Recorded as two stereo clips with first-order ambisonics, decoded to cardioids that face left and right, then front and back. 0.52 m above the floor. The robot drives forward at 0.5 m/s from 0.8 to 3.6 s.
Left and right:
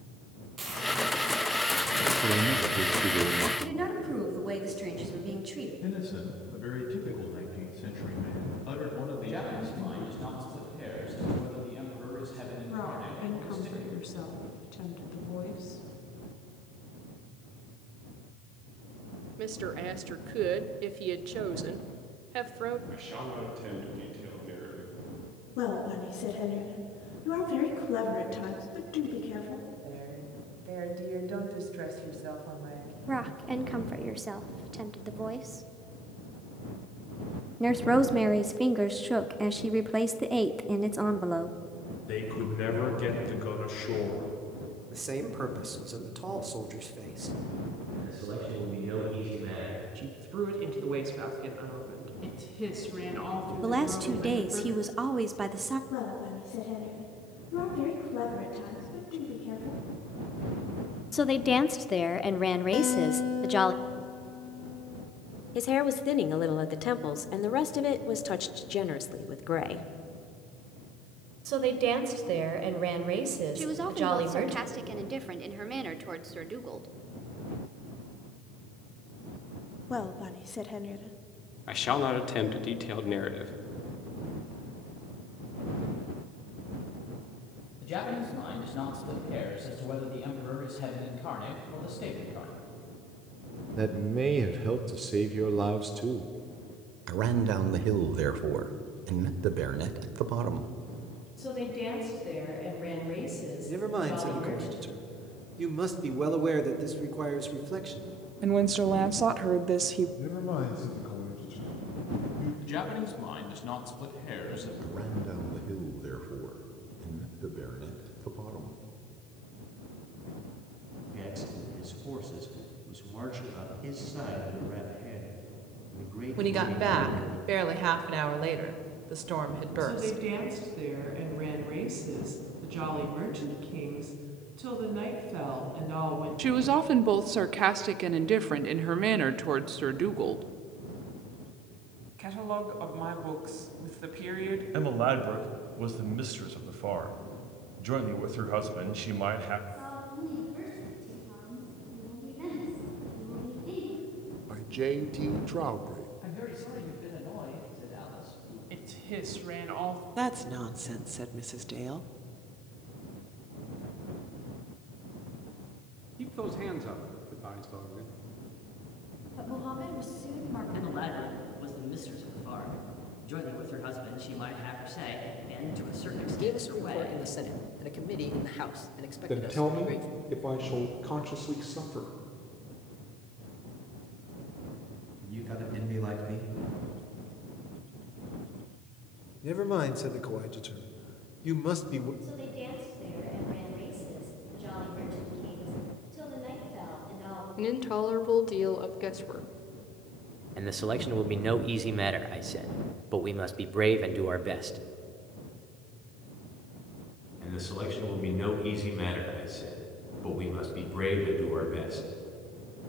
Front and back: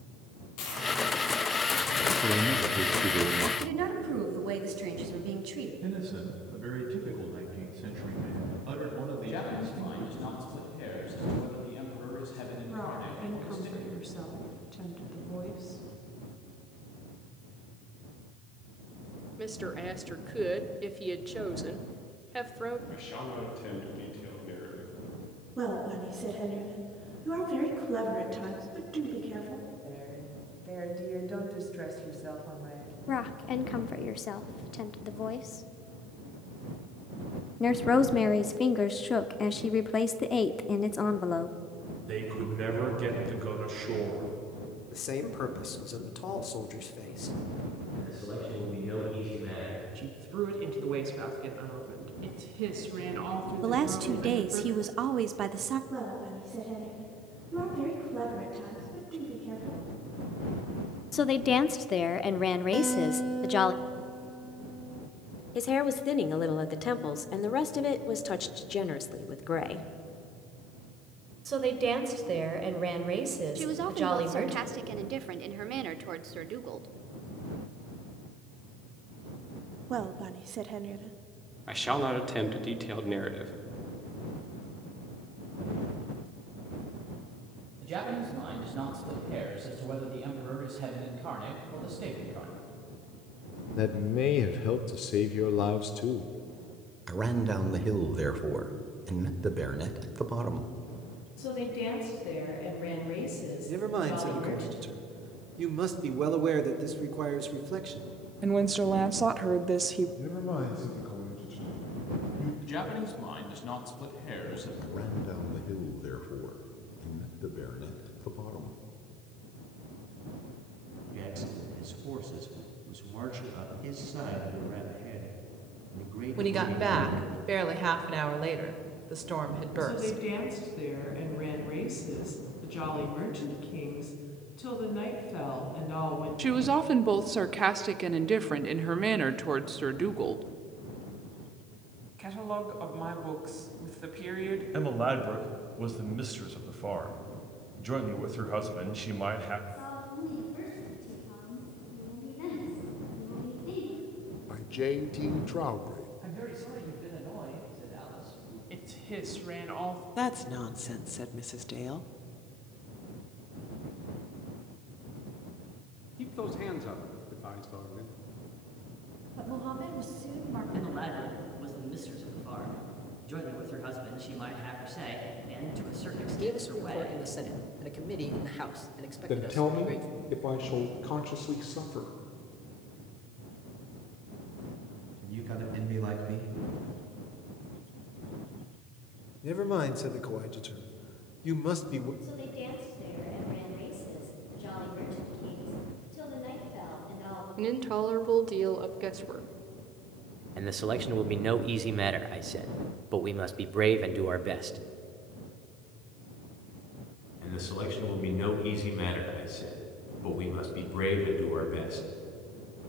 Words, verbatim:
Did it not approve the way the strangers were being treated? Innocent, a very typical nineteenth century man, uttered one of the Japanese mind does not split hairs as to whether the emperor is heaven incarnate and comfort yourself, tempted the voice. Mister Astor could, if he had chosen, have thrown. I shall not attempt a detailed narrative. Well, Bunny, said Henderson, you are very clever at times, but do be careful. There, dear, don't distress yourself on my account. Rock and comfort yourself, tempted the voice. Nurse Rosemary's fingers shook as she replaced the eighth in its envelope. They could never get the gun ashore. The same purpose was in the tall soldier's face. The selection will be no easy matter. She threw it into the wastebasket unopened. Its hiss ran all through the, the last two days he was always by the side. Well, Bunny, said Henderson, you are very clever at times, but do be careful. So they danced there and ran races, the jolly... His hair was thinning a little at the temples, and the rest of it was touched generously with gray. So they danced there and ran races. She was often jolly both sarcastic and indifferent in her manner towards Sir Dugald. Well, Bunny, said Henrietta. I shall not attempt a detailed narrative. The Japanese mind does not split hairs as to whether the emperor is heaven incarnate or the state incarnate. That may have helped to save your lives, too. I ran down the hill, therefore, and met the baronet at the bottom. So they danced there and ran races. Never mind, said the Coadjutor. You must be well aware that this requires reflection. And when Sir Lancelot heard this, he... Never mind, said the Coadjutor. The Japanese mind does not split hairs. I ran down the hill, therefore, and met the baronet at the bottom. Jackson and his forces was marching up his side of the red ahead. When he got back, barely half an hour later, the storm had burst. So they danced there and ran races, the jolly merchant kings, till the night fell and all went... She was often both sarcastic and indifferent in her manner towards Sir Dugald. Catalogue of my books with the period... Emma Ladbroke was the mistress of the farm. Jointly with her husband, she might have... By J T Trowbridge. I'm very sorry you've been annoyed, said Alice. Its hiss ran all... That's nonsense, said Missus Dale. Keep those hands up, advised Ogden. But Mohammed was soon marked... Emma Ladbroke was the mistress of the farm. Jointly with her husband, she might have her say, and to a certain extent... Gave us a report in the Senate, and a committee in the House, and expected us to be grateful. Then tell me if I shall consciously suffer. You got an enemy like me? Never mind, said the Coadjutor. You must be... So they danced there and ran races, the jolly merchant kings, till the night fell and all... An intolerable deal of guesswork. And the selection will be no easy matter, I said, but we must be brave and do our best. And the selection will be no easy matter, I said, but we must be brave and do our best.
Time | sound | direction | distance
0.6 | a dropped coin | 20° right | 7 m
2.2 | a man speaking | 65° right | 1.1 m
3.6 | a woman speaking | 160° right | 3.5 m
5.8 | a man speaking | 125° left | 4 m
9.2 | a man speaking | 5° left | 4 m
12.7 | a woman speaking | 85° left | 4.5 m
19.4 | a woman speaking | 100° right | 1.2 m
22.9 | a man speaking | 40° right | 9.5 m
25.6 | a woman speaking | 100° left | 6 m
29.8 | a woman speaking | 100° right | 4 m
33.1 | a woman speaking | 20° right | 1.0 m
37.6 | a woman speaking | 15° right | 0.9 m
42.1 | a man speaking | 120° left | 5.5 m
44.9 | a man speaking | 25° right | 1.8 m
47.9 | a man speaking | 75° right | 6.5 m
50.0 | a woman speaking | 135° right | 4.5 m
52.2 | a woman speaking | straight behind | 5 m
53.6 | a woman speaking | 155° right | 0.9 m
55.9 | a woman speaking | 105° left | 5 m
61.1 | a woman speaking | 40° left | 0.7 m
62.7 | a guitar | 100° left | 2 m
65.5 | a woman speaking | 50° left | 1.1 m
71.5 | a woman speaking | 120° right | 2.5 m
73.5 | a woman speaking | 155° right | 1.1 m
79.9 | a woman speaking | 160° left | 0.9 m
81.7 | a man speaking | 95° left | 1.5 m
87.8 | a man speaking | 125° left | 3 m
93.8 | a man speaking | 25° right | 1.0 m
97.1 | a man speaking | 105° right | 1.6 m
101.4 | a woman speaking | 10° left | 9 m
103.7 | a man speaking | 150° right | 1.7 m
108.4 | a woman speaking | 120° right | 0.8 m
110.2 | a man speaking | 65° left | 2.5 m
112.6 | a man speaking | 55° left | 3 m
114.8 | a man speaking | 25° right | 1.7 m
121.1 | a man speaking | 160° right | 4 m
126.4 | a woman speaking | 120° right | 1.8 m
129.8 | a woman speaking | 55° right | 5 m
136.4 | a woman speaking | 120° right | 0.9 m
142.2 | a woman speaking | 110° right | 3 m
144.7 | a man speaking | 105° right | 2 m
149.7 | a woman speaking | 15° right | 6 m
154.5 | a man speaking | 45° right | 1.0 m
156.2 | a man speaking | 115° left | 4 m
158.7 | a woman speaking | 95° right | 2.5 m
160.2 | a woman speaking | 30° right | 0.9 m
166.2 | a man speaking | 30° right | 1.5 m
169.4 | a woman speaking | 155° left | 4.5 m
170.7 | a man speaking | 100° left | 5.5 m
176.3 | a man speaking | 85° left | 1.9 m
179.3 | a man speaking | 5° left | 1.6 m
185.2 | a man speaking | 160° right | 4.5 m
189.4 | a man speaking | 45° left | 1.5 m
192.2 | a woman speaking | 10° right | 9 m
197.6 | a woman speaking | 140° left | 1.2 m
200.6 | a man speaking | 145° right | 1.0 m
207.4 | a man speaking | 15° left | 4.5 m